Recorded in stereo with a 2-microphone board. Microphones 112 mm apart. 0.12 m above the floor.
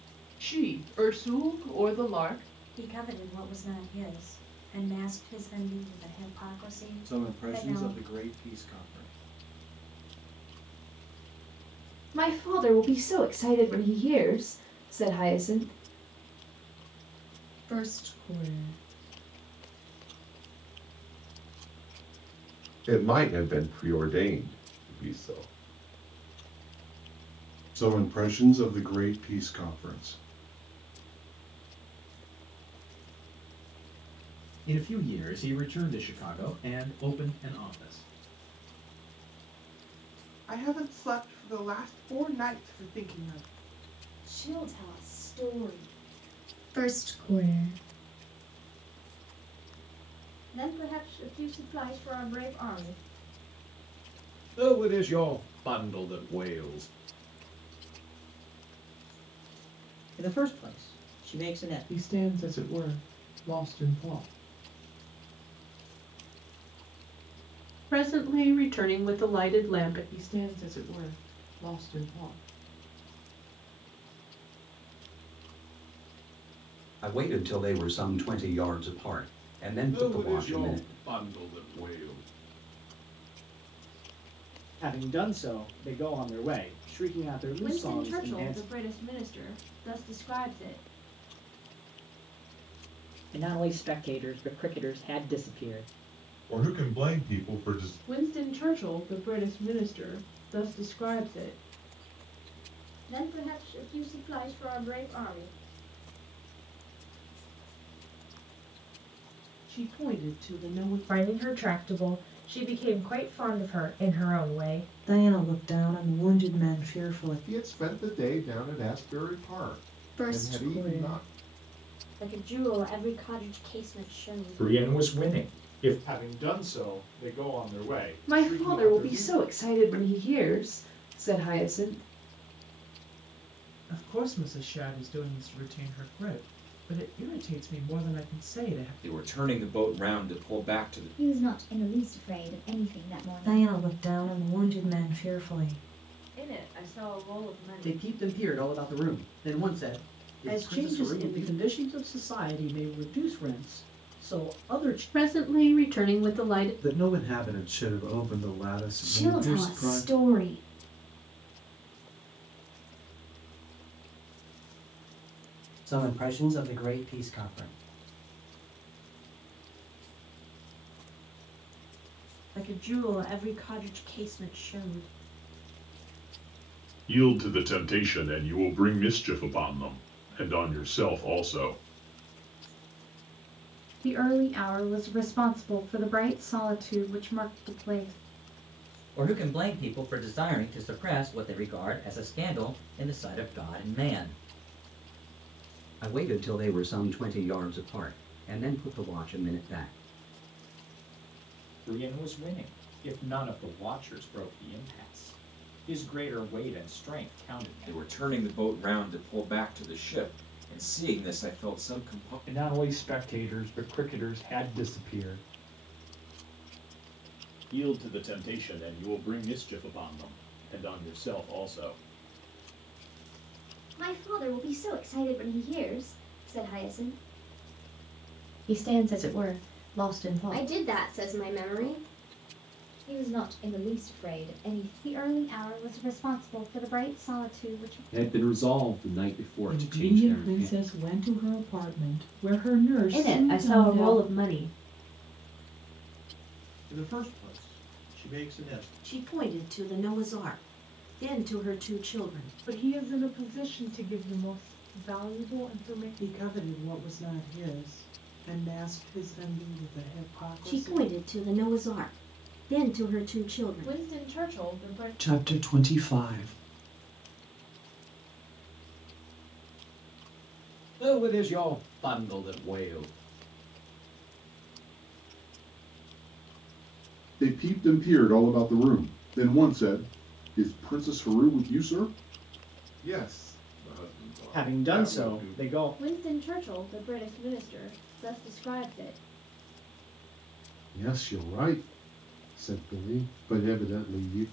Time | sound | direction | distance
0.4 | a woman speaking | 10° left (ahead or behind) | 1.9 m
2.8 | a woman speaking | centre (ahead or behind) | 2 m
7.0 | a man speaking | 20° right (ahead or behind) | 2.0 m
12.1 | a woman speaking | 25° right (ahead or behind) | 1.7 m
17.7 | a woman speaking | 15° right (ahead or behind) | 1.3 m
22.9 | a man speaking | centre (ahead or behind) | 1.4 m
27.8 | a man speaking | 20° left (ahead or behind) | 1.1 m
34.7 | a man speaking | 50° left (ahead or behind) | 1.8 m
40.5 | a woman speaking | centre (ahead or behind) | 1.2 m
44.3 | a woman speaking | 25° left (ahead or behind) | 2 m
46.7 | a woman speaking | 5° left (ahead or behind) | 1.2 m
50.5 | a woman speaking | 35° left (ahead or behind) | 2 m
54.6 | a man speaking | 5° right (ahead or behind) | 1.1 m
60.2 | a man speaking | 20° left (ahead or behind) | 1.7 m
61.9 | a woman speaking | 25° left (ahead or behind) | 1.6 m
67.9 | a woman speaking | 20° left (ahead or behind) | 1.1 m
70.1 | a woman speaking | 30° left (ahead or behind) | 1.3 m
77.0 | a man speaking | 5° right (ahead or behind) | 1.8 m
79.9 | a man speaking | 35° left (ahead or behind) | 1.9 m
84.8 | a man speaking | 25° left (ahead or behind) | 1.7 m
87.6 | a woman speaking | 5° left (ahead or behind) | 1.5 m
93.3 | a man speaking | 20° right (ahead or behind) | 1.6 m
96.5 | a man speaking | 40° left (ahead or behind) | 2 m
98.1 | a woman speaking | 10° left (ahead or behind) | 1.5 m
103.1 | a woman speaking | 40° left (ahead or behind) | 2 m
109.7 | a woman speaking | 25° left (ahead or behind) | 1.3 m
111.1 | a woman speaking | 15° right (ahead or behind) | 1.2 m
115.1 | a woman speaking | 25° left (ahead or behind) | 1.1 m
117.5 | a man speaking | 25° left (ahead or behind) | 2.5 m
120.2 | a woman speaking | 10° left (ahead or behind) | 1.1 m
122.2 | a woman speaking | 20° left (ahead or behind) | 1.9 m
124.6 | a man speaking | 10° left (ahead or behind) | 1.7 m
126.0 | a man speaking | 45° left (ahead or behind) | 2 m
128.3 | a woman speaking | 20° left (ahead or behind) | 1.3 m
133.9 | a woman speaking | 5° right (ahead or behind) | 1.3 m
139.0 | a man speaking | 25° right (ahead or behind) | 2 m
141.2 | a woman speaking | 20° left (ahead or behind) | 1.5 m
143.4 | a woman speaking | 15° right (ahead or behind) | 1.3 m
146.4 | a woman speaking | 10° left (ahead or behind) | 2 m
147.8 | a man speaking | 15° left (ahead or behind) | 1.4 m
150.5 | a man speaking | 20° right (ahead or behind) | 1.1 m
155.1 | a woman speaking | 10° left (ahead or behind) | 1.1 m
156.8 | a man speaking | 10° left (ahead or behind) | 1.2 m
159.0 | a woman speaking | 15° right (ahead or behind) | 1.3 m
165.9 | a man speaking | 30° left (ahead or behind) | 2.5 m
172.6 | a woman speaking | 20° right (ahead or behind) | 1.1 m
177.1 | a man speaking | centre (ahead or behind) | 1.2 m
184.0 | a woman speaking | centre (ahead or behind) | 1.6 m
189.2 | a man speaking | 20° right (ahead or behind) | 1.1 m
196.0 | a man speaking | 5° left (ahead or behind) | 1.2 m
201.9 | a man speaking | 10° left (ahead or behind) | 1.8 m
207.9 | a man speaking | 30° left (ahead or behind) | 1.5 m
212.5 | a man speaking | 15° left (ahead or behind) | 2.0 m
217.7 | a man speaking | 45° left (ahead or behind) | 1.5 m
224.0 | a woman speaking | 15° right (ahead or behind) | 1.9 m
228.7 | a woman speaking | 5° right (ahead or behind) | 1.2 m
230.5 | a woman speaking | 25° right (ahead or behind) | 2.0 m
233.1 | a woman speaking | 5° left (ahead or behind) | 1.8 m
235.0 | a woman speaking | 30° left (ahead or behind) | 2.5 m
238.1 | a man speaking | 25° left (ahead or behind) | 1.6 m
239.7 | a woman speaking | 15° right (ahead or behind) | 1.3 m
243.1 | a woman speaking | 55° left (ahead or behind) | 1.8 m
246.9 | a man speaking | 25° right (ahead or behind) | 1.9 m
249.0 | a woman speaking | 5° left (ahead or behind) | 1.4 m
252.7 | a woman speaking | 10° left (ahead or behind) | 1.4 m
256.2 | a woman speaking | 25° left (ahead or behind) | 1.1 m
260.6 | a woman speaking | 20° right (ahead or behind) | 1.6 m
263.8 | a woman speaking | 35° left (ahead or behind) | 2 m
265.2 | a woman speaking | centre (ahead or behind) | 1.1 m
271.0 | a man speaking | 30° left (ahead or behind) | 1.6 m
277.4 | a man speaking | 35° left (ahead or behind) | 1.7 m
283.0 | a man speaking | 25° left (ahead or behind) | 1.6 m
284.5 | a man speaking | 40° left (ahead or behind) | 1.3 m
286.0 | a woman speaking | 15° left (ahead or behind) | 1.1 m
290.9 | a man speaking | 20° left (ahead or behind) | 1.8 m